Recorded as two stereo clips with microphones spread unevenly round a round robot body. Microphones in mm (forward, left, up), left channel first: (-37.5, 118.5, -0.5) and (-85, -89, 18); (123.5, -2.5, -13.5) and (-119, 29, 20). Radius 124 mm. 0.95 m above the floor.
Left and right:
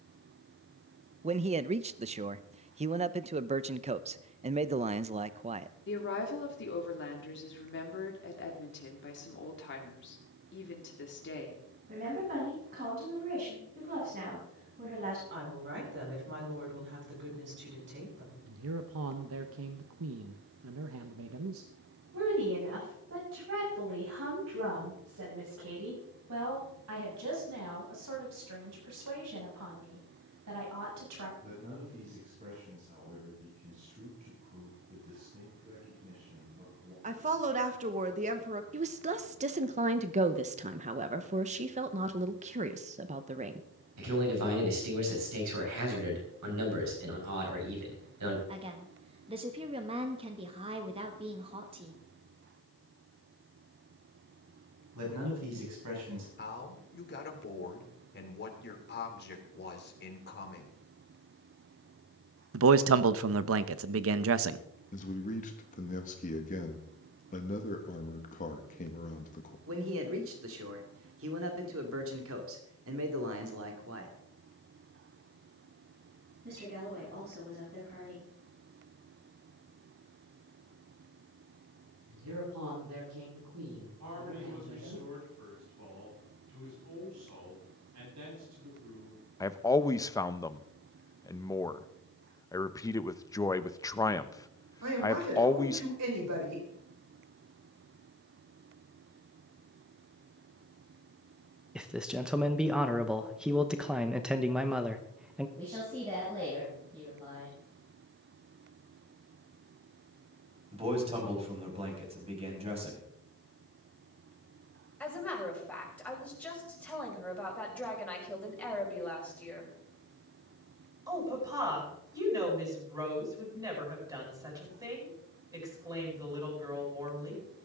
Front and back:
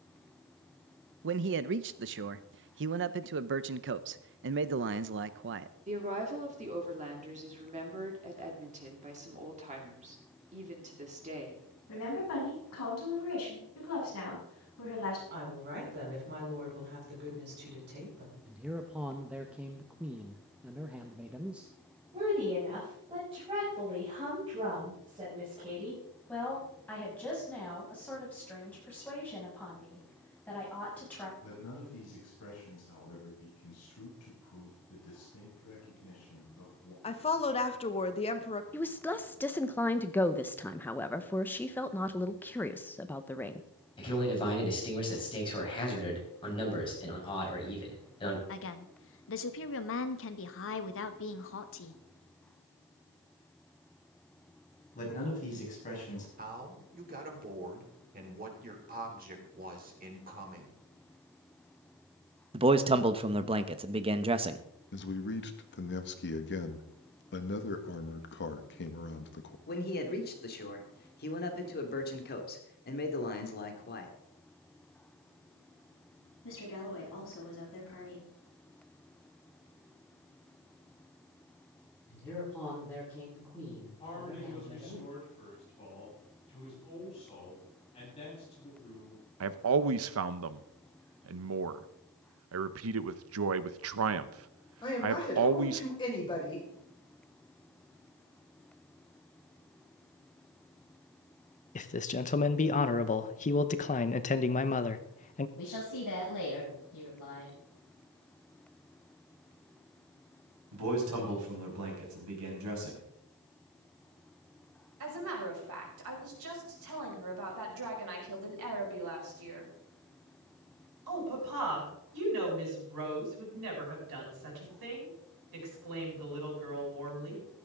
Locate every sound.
1.2 s a man speaking: 155° right, 0.6 m
5.9 s a woman speaking: 110° left, 2.5 m
11.9 s a woman speaking: 40° right, 7 m
15.3 s a woman speaking: 135° right, 8.5 m
18.5 s a man speaking: 100° right, 0.9 m
22.1 s a woman speaking: 115° right, 6.5 m
26.3 s a woman speaking: 90° right, 6.5 m
31.4 s a man speaking: 40° right, 5.5 m
37.0 s a woman speaking: 55° right, 1.0 m
38.7 s a woman speaking: 70° right, 0.9 m
44.0 s a man speaking: 80° right, 4.5 m
48.5 s a woman speaking: 35° right, 1.3 m
55.0 s a man speaking: 70° right, 5.5 m
56.4 s a man speaking: 115° left, 3 m
62.5 s a man speaking: 115° right, 0.8 m
64.9 s a man speaking: 25° left, 1.5 m
69.7 s a man speaking: 60° right, 2 m
76.4 s a woman speaking: 50° right, 9 m
82.1 s a man speaking: 90° right, 8.5 m
84.0 s a man speaking: 75° right, 8.5 m
89.4 s a man speaking: 145° left, 0.8 m
94.8 s a man speaking: 80° right, 5 m
101.8 s a man speaking: 15° right, 0.9 m
105.6 s a woman speaking: 30° right, 6 m
110.7 s a man speaking: 165° right, 6 m
115.0 s a woman speaking: 160° left, 5.5 m
121.1 s a woman speaking: 175° right, 8.5 m